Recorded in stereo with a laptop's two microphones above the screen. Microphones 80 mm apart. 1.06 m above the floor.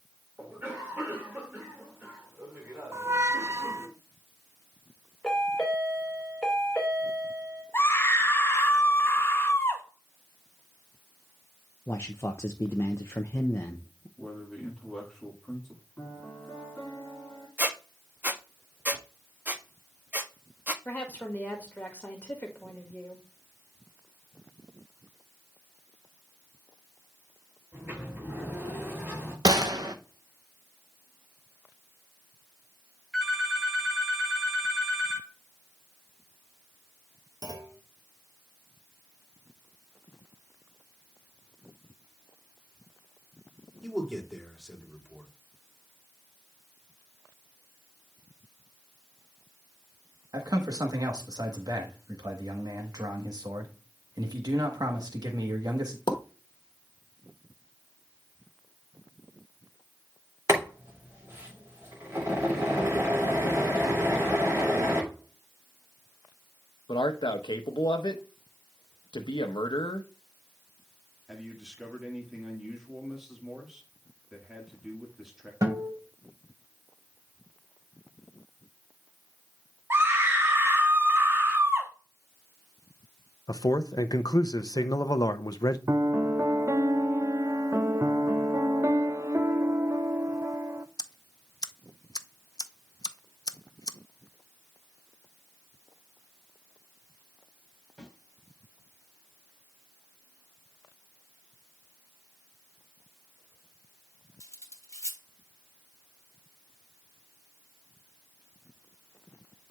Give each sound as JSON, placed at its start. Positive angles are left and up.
{"t": 0.4, "sound": "a cough", "side_deg": -25, "distance_m": 1.9}
{"t": 2.9, "sound": "a squeak", "side_deg": -35, "distance_m": 0.6}
{"t": 5.2, "sound": "a chime", "side_deg": 5, "distance_m": 2.5}
{"t": 7.7, "sound": "a scream", "side_deg": 30, "distance_m": 0.8}
{"t": 11.9, "sound": "a man speaking", "side_deg": 30, "distance_m": 0.5}
{"t": 14.2, "sound": "a man speaking", "side_deg": 0, "distance_m": 1.7}
{"t": 16.0, "sound": "a piano", "side_deg": 20, "distance_m": 2.5}
{"t": 17.6, "sound": "a squeak", "side_deg": -25, "distance_m": 0.5}
{"t": 20.9, "sound": "a woman speaking", "side_deg": 20, "distance_m": 1.8}
{"t": 27.7, "sound": "a sliding door", "side_deg": -30, "distance_m": 5.5}
{"t": 29.4, "sound": "a gunshot", "side_deg": -60, "distance_m": 0.6}
{"t": 33.1, "sound": "a phone ringing", "side_deg": 0, "distance_m": 5.5}
{"t": 37.4, "sound": "a clunk", "side_deg": -55, "distance_m": 1.0}
{"t": 43.8, "sound": "a man speaking", "side_deg": 0, "distance_m": 2.5}
{"t": 50.3, "sound": "a man speaking", "side_deg": -55, "distance_m": 1.2}
{"t": 56.1, "sound": "a pop", "side_deg": 75, "distance_m": 1.1}
{"t": 60.5, "sound": "boiling", "side_deg": -35, "distance_m": 2.5}
{"t": 66.9, "sound": "a man speaking", "side_deg": 75, "distance_m": 0.9}
{"t": 71.3, "sound": "a man speaking", "side_deg": -5, "distance_m": 1.8}
{"t": 75.6, "sound": "a guitar", "side_deg": -45, "distance_m": 4.0}
{"t": 79.9, "sound": "a scream", "side_deg": -30, "distance_m": 0.9}
{"t": 83.5, "sound": "a man speaking", "side_deg": 55, "distance_m": 0.5}
{"t": 85.9, "sound": "a piano", "side_deg": -35, "distance_m": 0.6}
{"t": 91.0, "sound": "ticking", "side_deg": 55, "distance_m": 0.5}
{"t": 98.0, "sound": "a snare drum", "side_deg": 0, "distance_m": 3.0}
{"t": 104.4, "sound": "cutlery clinking", "side_deg": 40, "distance_m": 1.4}